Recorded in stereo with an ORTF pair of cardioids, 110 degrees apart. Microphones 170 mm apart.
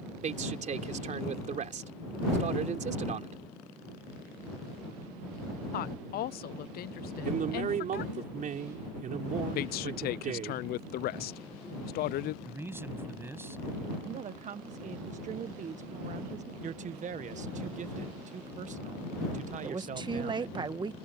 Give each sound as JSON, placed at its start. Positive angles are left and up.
{"t": 0.2, "sound": "a man speaking", "azimuth_deg": -45}
{"t": 5.7, "sound": "a woman speaking", "azimuth_deg": 65}
{"t": 7.2, "sound": "a man speaking", "azimuth_deg": -50}
{"t": 9.5, "sound": "a man speaking", "azimuth_deg": 65}
{"t": 12.4, "sound": "a man speaking", "azimuth_deg": -15}
{"t": 14.1, "sound": "a woman speaking", "azimuth_deg": -45}
{"t": 16.6, "sound": "a man speaking", "azimuth_deg": -45}
{"t": 19.6, "sound": "a woman speaking", "azimuth_deg": -25}